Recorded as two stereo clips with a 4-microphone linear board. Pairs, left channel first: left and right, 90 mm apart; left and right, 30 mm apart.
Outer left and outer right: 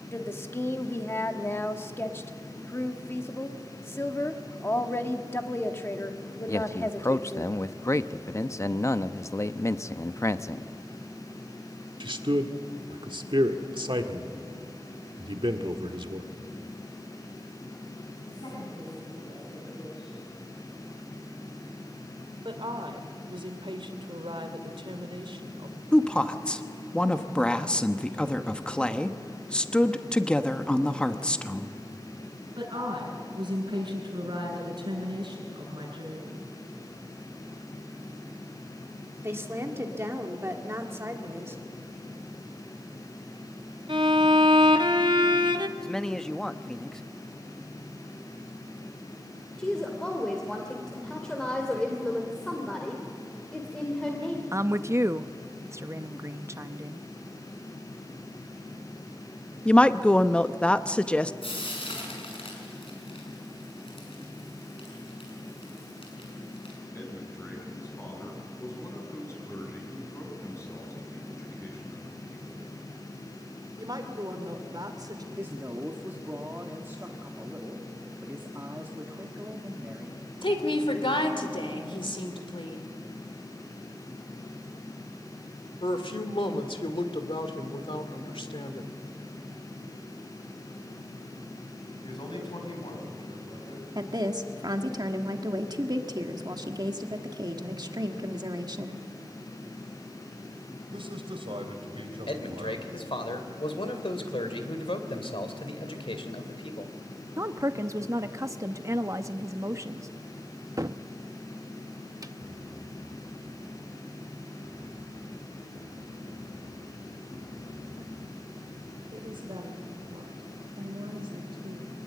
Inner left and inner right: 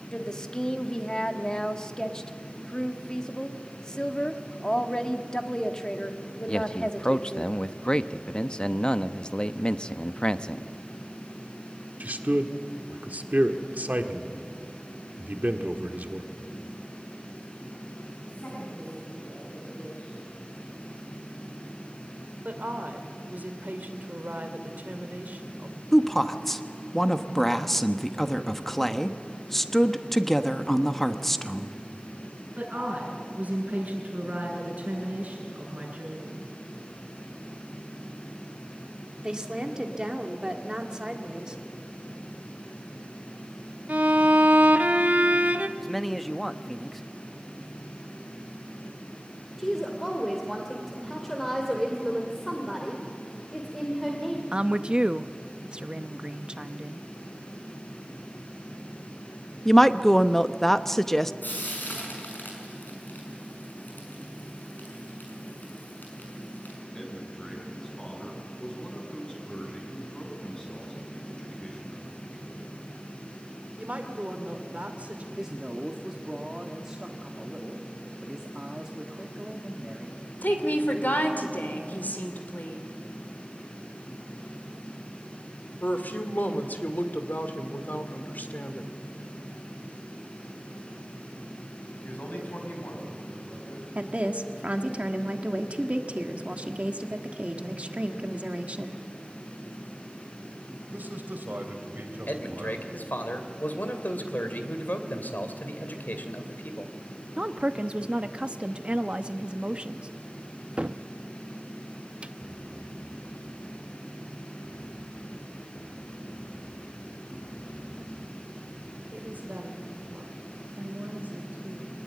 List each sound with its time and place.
0.1 s a woman speaking: 25° left (ahead or behind), 1.5 m
6.5 s a man speaking: 30° left (ahead or behind), 0.7 m
12.0 s a man speaking: 65° right (ahead or behind), 1.7 m
18.2 s a woman speaking: 70° left (ahead or behind), 6 m
22.4 s a woman speaking: 70° right (ahead or behind), 2.5 m
25.9 s a woman speaking: 10° left (ahead or behind), 1.1 m
32.6 s a woman speaking: 55° right (ahead or behind), 7.5 m
39.2 s a woman speaking: 25° right (ahead or behind), 2 m
43.9 s a violin: 60° right (ahead or behind), 1.0 m
45.8 s a man speaking: 5° left (ahead or behind), 0.8 m
49.6 s a woman speaking: 10° left (ahead or behind), 2.5 m
54.5 s a woman speaking: 30° right (ahead or behind), 0.6 m
59.6 s a woman speaking: 10° left (ahead or behind), 0.7 m
61.4 s frying: 85° left, 6.5 m
66.9 s a man speaking: 30° left (ahead or behind), 6 m
73.8 s a woman speaking: 45° right (ahead or behind), 3 m
75.4 s a man speaking: 25° right (ahead or behind), 1.5 m
80.4 s a woman speaking: 75° left (ahead or behind), 3 m
85.8 s a woman speaking: 75° left (ahead or behind), 2 m
92.0 s a man speaking: 70° left (ahead or behind), 6 m
94.0 s a woman speaking: 50° right (ahead or behind), 1.4 m
100.9 s a man speaking: 80° right, 3.5 m
102.3 s a man speaking: 80° left, 2.5 m
107.4 s a woman speaking: 35° right (ahead or behind), 0.7 m
110.8 s a cupboard door: 40° right (ahead or behind), 0.6 m
112.4 s tapping: 85° left, 9 m
119.1 s a woman speaking: 75° right (ahead or behind), 2.5 m